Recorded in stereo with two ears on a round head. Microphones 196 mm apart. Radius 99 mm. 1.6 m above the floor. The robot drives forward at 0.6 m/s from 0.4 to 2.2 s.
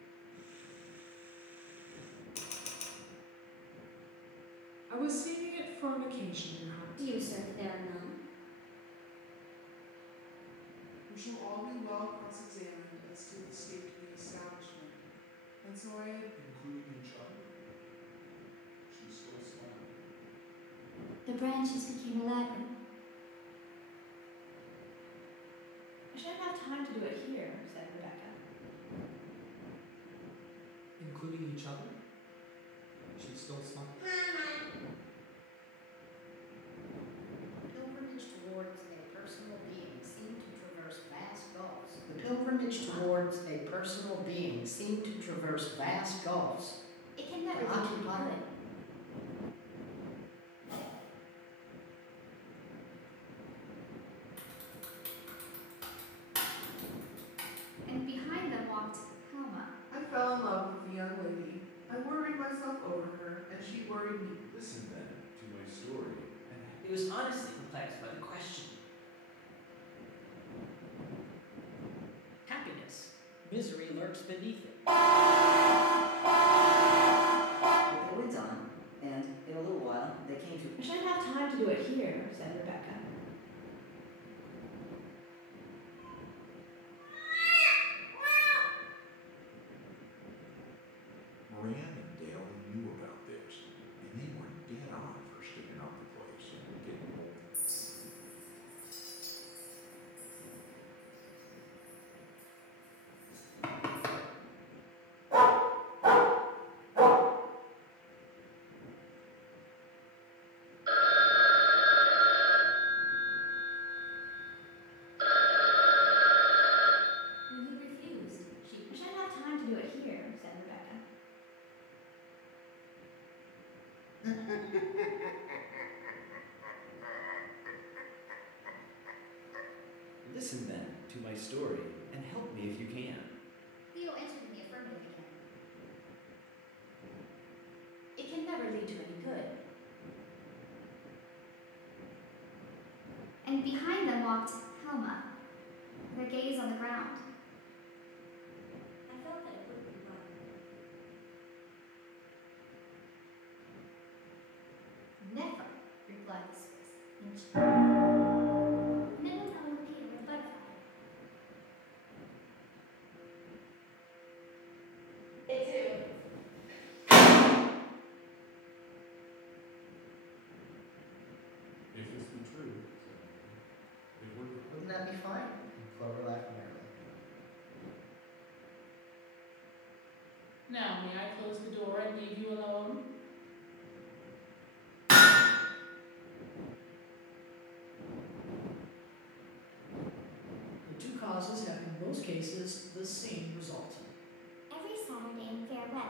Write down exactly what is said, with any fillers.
I was saving it for an occasion, Your Highness. You said there none. We shall all be well cross-examined as to the state of the establishment, and so I had... Including each other. She still smiled. The branches became a labyrinth. I shouldn't have time to do it here, said Rebecca. Including each other? She still smiled. Pilgrimage towards a personal being seemed to traverse vast gulfs. The pilgrimage towards a personal being seemed to traverse vast gulfs. It can never be good. And behind them walked Helma. I fell in love with the young lady. I worried myself over her, and she worried me. Listen then to my story. He was honestly perplexed by the question. Happiness. Misery lurks beneath it. With the lids on, and in a little while, they came to... I shouldn't have time to do it here, said Rebecca. Moran and Dale knew about this, and they were dead on for sticking up the place and getting old. When he refused, she I shouldn't have time to do it here, said Rebecca. Listen then to my story and help me if you can. Leo answered in the affirmative again. It can never lead to any good. And behind them walked Helma, her gaze on the ground. I felt that it wouldn't be right. Never, replied the Swiss. And then I will appear with a butterfly. It too. If this be true, it would be. Wouldn't that be fine? Clover laughed merrily. Now, may I close the door and leave you alone? Causes have in most cases the same result. Every Saturday in fair weather.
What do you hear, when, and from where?
2.4 s a camera shutter: 30° left (ahead or behind), 0.6 m
4.9 s a woman speaking: 45° right (ahead or behind), 1.0 m
6.9 s a woman speaking: 10° right (ahead or behind), 0.6 m
11.1 s a woman speaking: 40° left (ahead or behind), 0.6 m
16.4 s a man speaking: 30° right (ahead or behind), 1.7 m
21.3 s a woman speaking: 80° left, 1.6 m
26.1 s a woman speaking: 25° right (ahead or behind), 1.3 m
31.0 s a man speaking: 5° right (ahead or behind), 0.9 m
34.0 s a child speaking: 5° right (ahead or behind), 1.9 m
37.6 s a woman speaking: 65° left (ahead or behind), 1.1 m
42.1 s a woman speaking: 25° left (ahead or behind), 1.1 m
47.2 s a woman speaking: centre (ahead or behind), 1.6 m
50.6 s a whoosh: 50° left (ahead or behind), 0.8 m
54.4 s typing on a keyboard: 5° right (ahead or behind), 1.4 m
57.9 s a woman speaking: 40° right (ahead or behind), 1.0 m
59.9 s a woman speaking: 15° left (ahead or behind), 1.6 m
64.4 s a man speaking: 10° right (ahead or behind), 0.7 m
66.8 s a man speaking: 5° left (ahead or behind), 0.8 m
72.5 s a man speaking: 35° left (ahead or behind), 0.5 m
74.9 s a buzzer: 25° right (ahead or behind), 0.7 m
77.9 s a man speaking: 10° right (ahead or behind), 1.6 m
80.8 s a woman speaking: 25° right (ahead or behind), 0.5 m
86.0 s a cat meowing: 35° left (ahead or behind), 1.2 m
91.5 s a man speaking: 35° left (ahead or behind), 0.7 m
97.5 s a clink: 35° left (ahead or behind), 1.7 m
103.6 s knocking: 10° left (ahead or behind), 0.5 m
105.3 s a dog barking: 20° right (ahead or behind), 1.0 m
110.9 s a phone ringing: 15° right (ahead or behind), 0.6 m
117.5 s a woman speaking: 65° left (ahead or behind), 1.5 m
118.9 s a woman speaking: 60° left (ahead or behind), 0.5 m
124.2 s laughter: 65° left (ahead or behind), 0.6 m
130.2 s a man speaking: 35° right (ahead or behind), 0.6 m
133.9 s a woman speaking: 35° left (ahead or behind), 1.1 m
138.2 s a woman speaking: 15° left (ahead or behind), 1.3 m
143.4 s a woman speaking: 75° left (ahead or behind), 0.7 m
149.1 s a woman speaking: 25° left (ahead or behind), 1.9 m
155.2 s a woman speaking: 45° right (ahead or behind), 1.1 m
157.5 s a piano: 50° right (ahead or behind), 0.7 m
159.2 s a woman speaking: 50° left (ahead or behind), 1.0 m
165.5 s a door slam: 10° right (ahead or behind), 1.1 m
171.9 s a man speaking: 10° left (ahead or behind), 0.7 m
174.7 s a man speaking: 45° left (ahead or behind), 1.1 m
180.7 s a woman speaking: 50° left (ahead or behind), 1.1 m
185.1 s hammering: 40° right (ahead or behind), 1.1 m
190.9 s a man speaking: 35° left (ahead or behind), 1.4 m
194.7 s a woman speaking: 20° right (ahead or behind), 1.0 m